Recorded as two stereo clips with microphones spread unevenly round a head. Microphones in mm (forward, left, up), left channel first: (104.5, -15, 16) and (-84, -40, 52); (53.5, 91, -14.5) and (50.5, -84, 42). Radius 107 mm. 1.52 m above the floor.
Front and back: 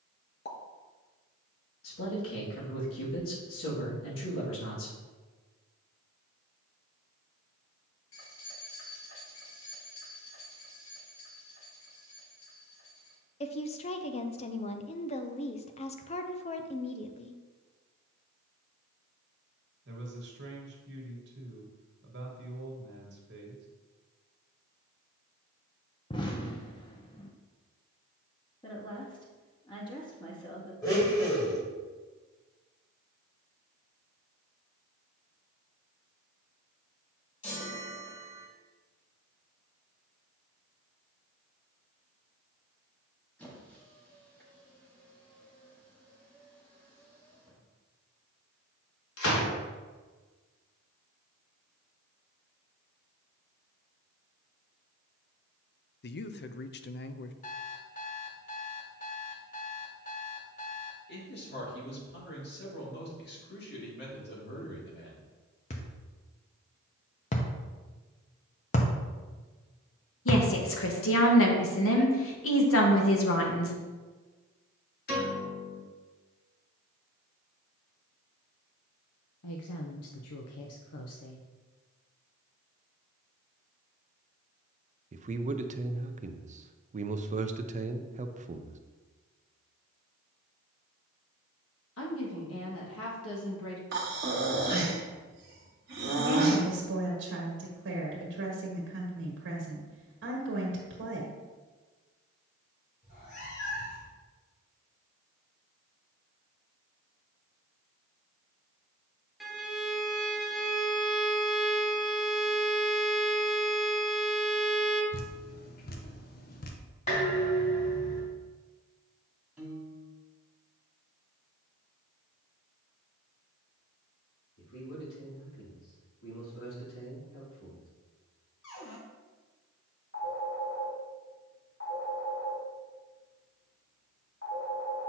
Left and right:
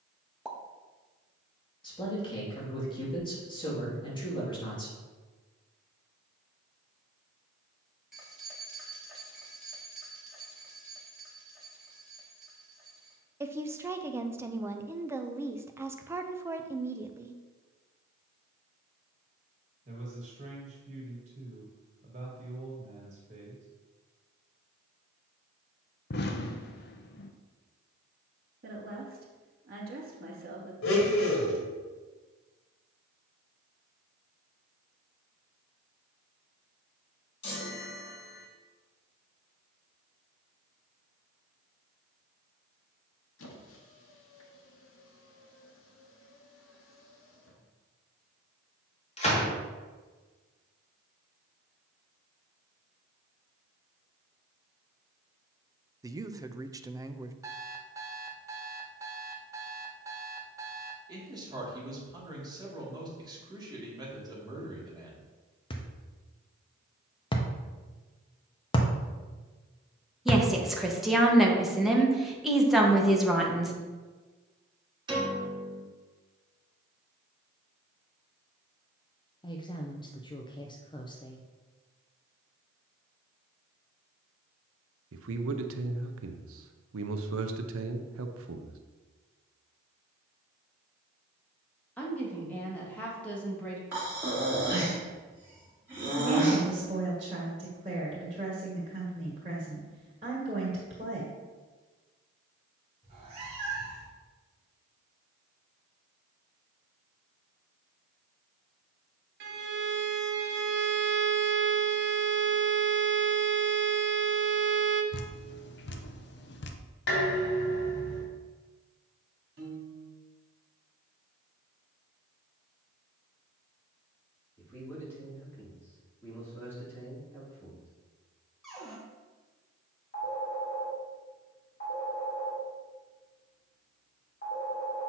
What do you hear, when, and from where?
0.5 s a pop: 25° right, 1.0 m
1.8 s a man speaking: 25° left, 2.5 m
8.1 s keys jangling: 10° right, 2.5 m
13.4 s a woman speaking: 50° right, 0.5 m
19.9 s a man speaking: 145° right, 1.6 m
26.1 s an explosion: 80° left, 0.6 m
28.6 s a woman speaking: 60° right, 2.5 m
30.8 s a blender: 85° left, 1.9 m
37.4 s a chime: 65° left, 2.5 m
43.4 s a squeak: 100° left, 1.0 m
49.2 s a gunshot: 30° left, 2 m
56.0 s a man speaking: 15° right, 0.6 m
57.4 s an alarm clock: 45° right, 0.8 m
61.1 s a man speaking: 20° right, 2.5 m
65.7 s a thud: 20° left, 0.8 m
70.2 s a woman speaking: 10° right, 1.4 m
75.1 s a piano: 30° right, 3 m
79.4 s a woman speaking: 15° left, 0.7 m
85.1 s a man speaking: 115° right, 0.6 m
92.0 s a woman speaking: 5° left, 2 m
93.9 s breathing: 160° right, 1.5 m
96.2 s a woman speaking: 155° right, 1.7 m
103.0 s a cat meowing: 40° right, 3 m
109.4 s a violin: 85° right, 1.0 m
115.1 s dripping: 60° left, 0.6 m
117.1 s dishes clattering: 70° left, 3 m
119.6 s a piano: 90° right, 2 m
124.6 s a man speaking: 5° left, 3 m
128.6 s a cupboard door: 10° right, 2.5 m
130.1 s a phone ringing: 50° left, 3 m